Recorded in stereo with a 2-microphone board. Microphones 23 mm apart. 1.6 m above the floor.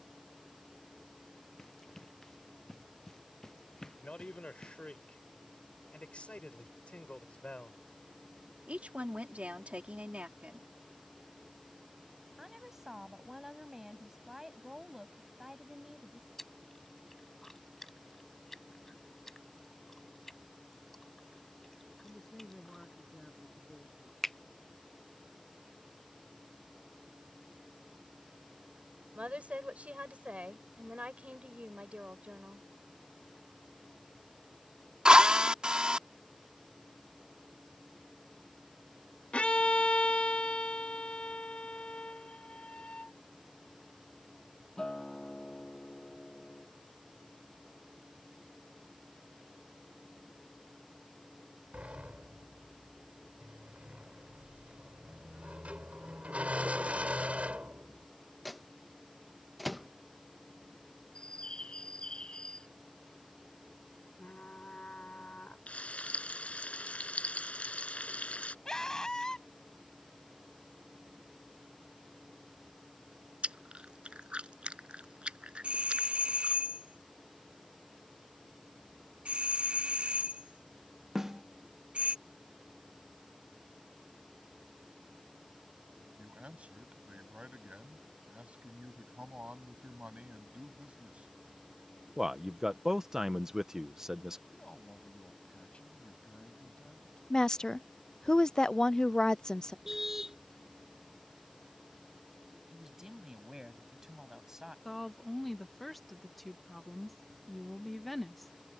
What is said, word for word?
Not even a shriek, and excitedly tingled its bell. Each one went down taking a napkin. I never saw but one other man whose quiet, droll look excited and muted us. And the same remark is applicable. Mother said what she had to say, and then I came to you, my dear old journal. Answered, they write again, asking you to come on with your money and do business. Why, you've got both diamonds with you, said Miss. Oh, mother, you'll catch him. You're trying to get. Master, who is that one who writes himself? He was dimly aware that the tumult outside. Solve only the first of the two problems, you will be Venice.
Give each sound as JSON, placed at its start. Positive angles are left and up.
{"t": 1.6, "sound": "running footsteps", "side_deg": 15}
{"t": 4.0, "sound": "a man speaking", "side_deg": 65}
{"t": 8.7, "sound": "a woman speaking", "side_deg": -80}
{"t": 12.4, "sound": "a woman speaking", "side_deg": -20}
{"t": 16.4, "sound": "chewing", "side_deg": 15}
{"t": 22.0, "sound": "a man speaking", "side_deg": 10}
{"t": 24.2, "sound": "a finger snap", "side_deg": 15}
{"t": 29.1, "sound": "a woman speaking", "side_deg": -85}
{"t": 35.0, "sound": "a drill", "side_deg": -40}
{"t": 39.3, "sound": "a violin", "side_deg": 65}
{"t": 44.8, "sound": "a guitar", "side_deg": 25}
{"t": 51.7, "sound": "a sliding door", "side_deg": -85}
{"t": 58.5, "sound": "a microwave", "side_deg": 0}
{"t": 61.1, "sound": "a bird", "side_deg": 45}
{"t": 64.2, "sound": "frying", "side_deg": 65}
{"t": 65.7, "sound": "frying", "side_deg": 80}
{"t": 68.7, "sound": "a scream", "side_deg": 30}
{"t": 73.4, "sound": "chewing", "side_deg": -55}
{"t": 75.6, "sound": "a doorbell", "side_deg": -65}
{"t": 81.2, "sound": "a snare drum", "side_deg": -20}
{"t": 86.0, "sound": "a man speaking", "side_deg": -70}
{"t": 92.2, "sound": "a man speaking", "side_deg": -25}
{"t": 94.5, "sound": "a man speaking", "side_deg": 50}
{"t": 97.3, "sound": "a woman speaking", "side_deg": 30}
{"t": 99.8, "sound": "a car horn", "side_deg": -15}
{"t": 102.7, "sound": "a man speaking", "side_deg": -20}
{"t": 104.8, "sound": "a woman speaking", "side_deg": 5}